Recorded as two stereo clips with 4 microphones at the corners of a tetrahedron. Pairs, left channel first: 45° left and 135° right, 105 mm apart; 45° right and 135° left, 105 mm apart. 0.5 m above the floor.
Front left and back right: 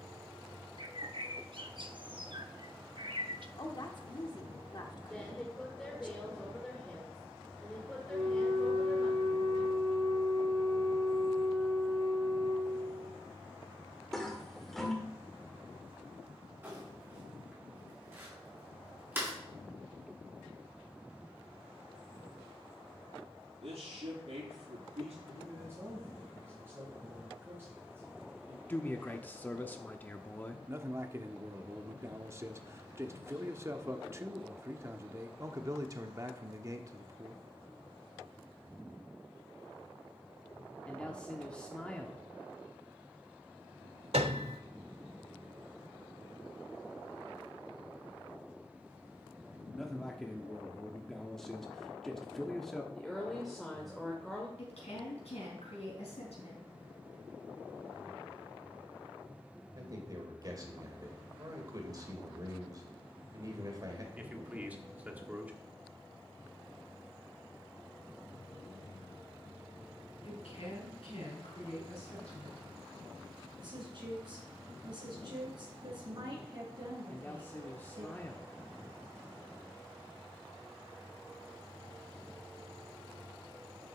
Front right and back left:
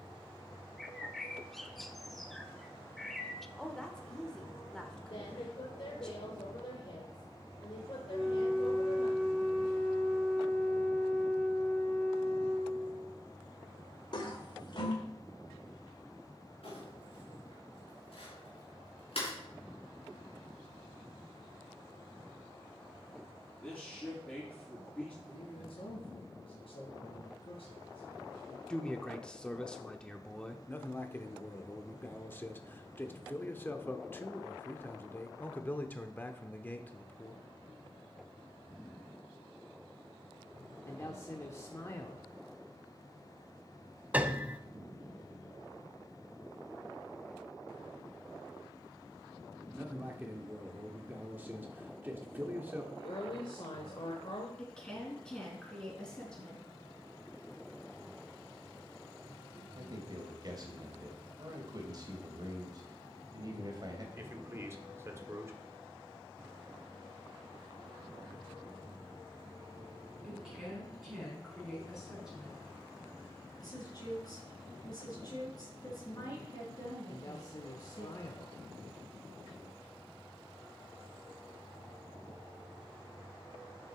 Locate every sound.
0.8 s a bird: 135° right, 0.8 m
3.6 s a woman speaking: 35° left, 1.3 m
5.1 s a woman speaking: 40° right, 1.4 m
8.1 s a flute: 125° right, 4.5 m
14.1 s a toilet flushing: 40° right, 1.9 m
16.6 s crumpling: 65° right, 5 m
23.6 s a man speaking: 120° right, 6.5 m
25.2 s a man speaking: 70° right, 3.5 m
28.7 s a man speaking: 15° left, 0.7 m
30.7 s a man speaking: 95° right, 0.9 m
35.4 s a man speaking: 105° right, 0.8 m
40.9 s a woman speaking: 25° right, 0.9 m
44.1 s a piano: 150° right, 0.8 m
49.7 s a man speaking: 125° left, 1.1 m
52.9 s a woman speaking: 45° right, 1.6 m
54.6 s a woman speaking: 35° left, 5 m
59.8 s a man speaking: 175° left, 2.5 m
64.2 s a man speaking: 165° left, 1.3 m
70.2 s a woman speaking: 45° left, 5 m
73.6 s a woman speaking: 95° right, 5.5 m
77.1 s a woman speaking: 20° right, 1.0 m